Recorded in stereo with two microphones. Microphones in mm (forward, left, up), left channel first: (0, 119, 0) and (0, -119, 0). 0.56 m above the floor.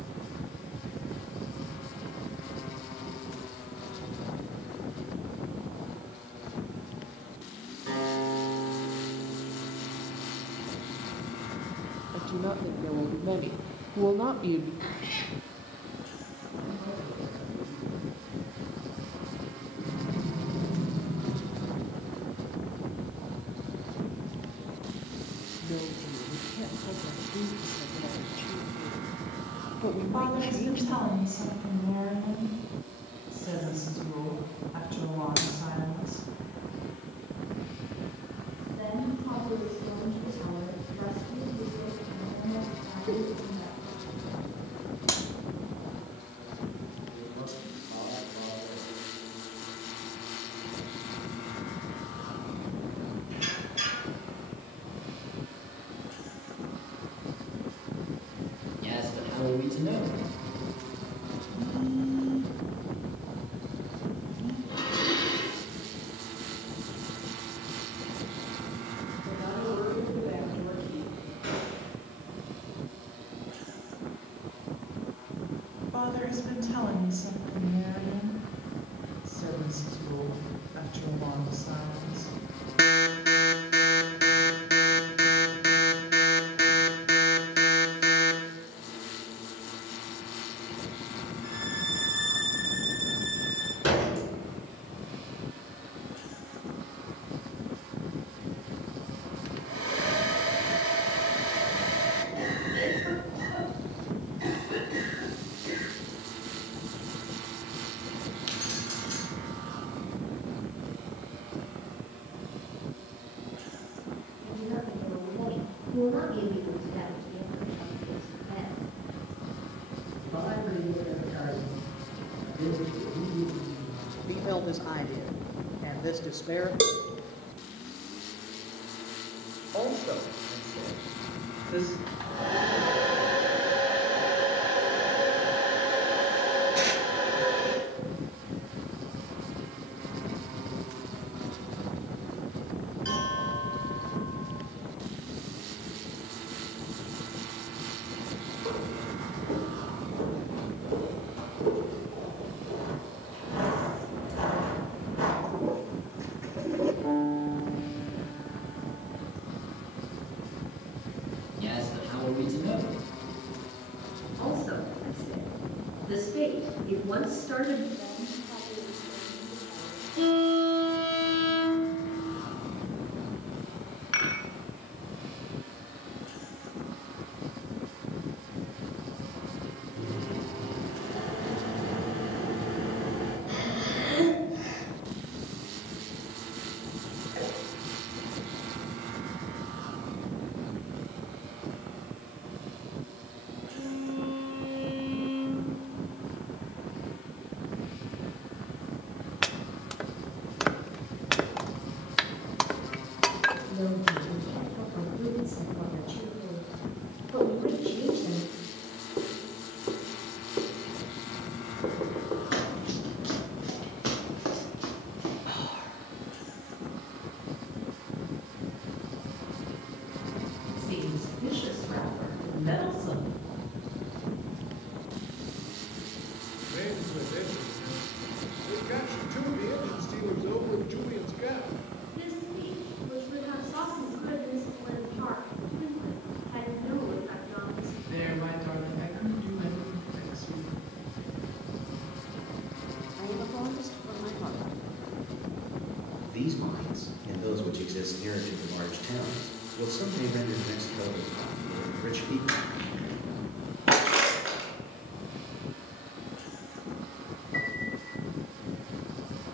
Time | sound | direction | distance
7.9 | a guitar | 55° right (ahead or behind) | 4 m
12.1 | a woman speaking | 20° right (ahead or behind) | 0.6 m
14.8 | a cat meowing | 35° left (ahead or behind) | 1.0 m
16.4 | a man speaking | 55° right (ahead or behind) | 3.5 m
19.8 | a sliding door | 35° left (ahead or behind) | 1.5 m
25.6 | a woman speaking | 35° left (ahead or behind) | 0.8 m
30.1 | a woman speaking | 20° right (ahead or behind) | 4 m
35.4 | a clap | 50° left (ahead or behind) | 1.3 m
38.7 | a woman speaking | 70° right (ahead or behind) | 5 m
43.1 | a giggle | 35° right (ahead or behind) | 1.9 m
45.1 | a clap | 15° left (ahead or behind) | 1.0 m
47.1 | a man speaking | 65° left (ahead or behind) | 2 m
53.3 | a squeak | 30° right (ahead or behind) | 3.5 m
58.8 | a man speaking | 35° right (ahead or behind) | 1.8 m
61.5 | a phone buzzing | 25° right (ahead or behind) | 1.0 m
64.7 | dishes clattering | 15° left (ahead or behind) | 1.0 m
69.3 | a woman speaking | 40° right (ahead or behind) | 3.5 m
71.4 | a gunshot | 50° right (ahead or behind) | 2.5 m
75.9 | a woman speaking | 60° right (ahead or behind) | 2.5 m
82.8 | an alarm | 40° left (ahead or behind) | 1.0 m
91.4 | a violin | 80° right | 4 m
93.8 | a door slam | 85° right | 5.5 m
99.5 | a hair dryer | 75° right (ahead or behind) | 0.9 m
102.3 | a cough | 45° right (ahead or behind) | 3.5 m
108.5 | keys jangling | 70° right (ahead or behind) | 1.9 m
114.4 | a woman speaking | 80° right | 6.5 m
120.2 | a man speaking | 65° right (ahead or behind) | 5 m
124.3 | a man speaking | 15° left (ahead or behind) | 0.9 m
126.8 | a cowbell | 50° right (ahead or behind) | 1.0 m
129.7 | a woman speaking | 35° right (ahead or behind) | 2.5 m
132.1 | a hair dryer | 20° right (ahead or behind) | 4 m
136.8 | tearing paper | 45° right (ahead or behind) | 1.1 m
143.1 | a bell | 55° right (ahead or behind) | 3.5 m
148.7 | breathing | 80° right | 4 m
155.4 | a toilet flushing | 10° right (ahead or behind) | 0.6 m
157.0 | a piano | 5° right (ahead or behind) | 2.5 m
161.6 | a man speaking | 75° right (ahead or behind) | 4 m
164.4 | a woman speaking | 80° right | 5.5 m
167.9 | a woman speaking | 5° left (ahead or behind) | 3.5 m
170.2 | a violin | 65° right (ahead or behind) | 4 m
174.1 | dishes clattering | 70° left (ahead or behind) | 2 m
180.0 | a microwave | 70° right (ahead or behind) | 2.5 m
183.5 | breathing | 60° right (ahead or behind) | 5.5 m
187.4 | tapping | 45° right (ahead or behind) | 3 m
193.7 | a violin | 80° right | 3 m
199.4 | chopping | centre (ahead or behind) | 0.6 m
203.7 | a woman speaking | 25° right (ahead or behind) | 3 m
207.4 | knocking | 25° right (ahead or behind) | 1.3 m
212.5 | running footsteps | 55° right (ahead or behind) | 3.5 m
215.4 | whispering | 40° left (ahead or behind) | 1.4 m
220.7 | a woman speaking | 70° right (ahead or behind) | 5 m
226.7 | a man speaking | 45° left (ahead or behind) | 1.6 m
232.1 | a woman speaking | 60° right (ahead or behind) | 5.5 m
238.1 | a woman speaking | 60° right (ahead or behind) | 4 m
243.2 | a woman speaking | 15° left (ahead or behind) | 1.1 m
246.2 | a man speaking | 40° right (ahead or behind) | 2.5 m
252.5 | crushing | 60° right (ahead or behind) | 3 m
257.5 | a piano | 50° left (ahead or behind) | 2.0 m